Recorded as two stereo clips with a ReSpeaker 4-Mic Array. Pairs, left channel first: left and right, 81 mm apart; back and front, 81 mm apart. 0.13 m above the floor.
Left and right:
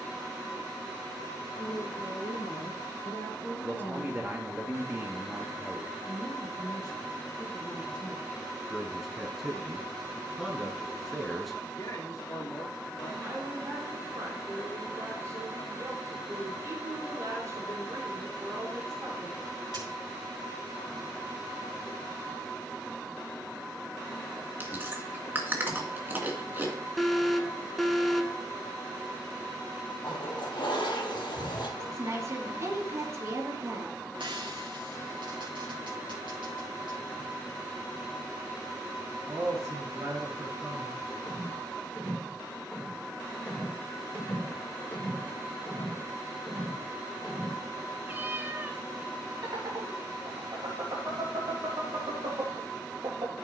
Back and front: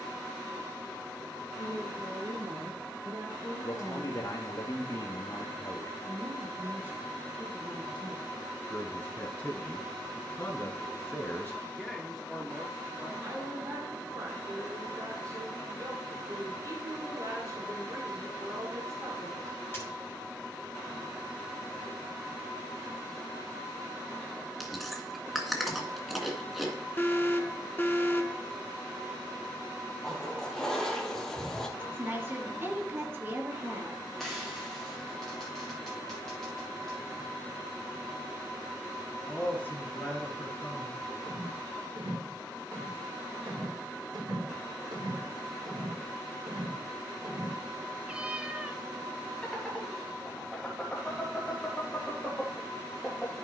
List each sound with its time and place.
1.6 s a woman speaking: 40° left, 4.5 m; by 4.2 s 75° left, 2 m
3.6 s a man speaking: 145° right, 3 m
6.1 s a man speaking: 65° left, 2.5 m
8.7 s a man speaking: straight behind, 1.1 m
11.7 s a man speaking: 90° left, 2.5 m
13.2 s a woman speaking: 40° right, 3 m
19.7 s a dropped coin: 115° right, 4 m
24.6 s chewing: 90° right, 1.8 m
27.0 s an alarm: straight behind, 0.9 m
30.0 s a toilet flushing: 95° left, 1.8 m
31.8 s a woman speaking: 55° right, 2.5 m
34.2 s frying: 95° right, 3 m
39.3 s a woman speaking: 120° right, 2.5 m
41.2 s a rattle: 20° left, 6 m
48.0 s a cat meowing: 60° right, 0.8 m
49.4 s laughter: 100° right, 3 m